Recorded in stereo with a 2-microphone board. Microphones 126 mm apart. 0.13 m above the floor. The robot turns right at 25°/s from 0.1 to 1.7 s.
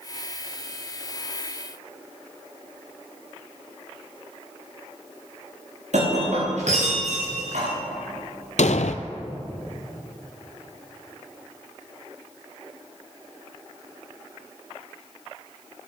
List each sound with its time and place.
5.9 s breaking glass: 75° right (ahead or behind), 5 m
8.6 s an explosion: 80° left, 0.6 m